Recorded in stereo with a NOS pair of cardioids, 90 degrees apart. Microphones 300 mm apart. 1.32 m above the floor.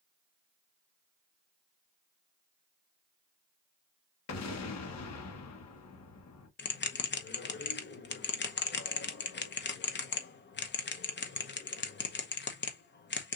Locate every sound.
4.3 s an explosion: 60° left, 1.5 m
6.6 s a bell: 35° left, 0.9 m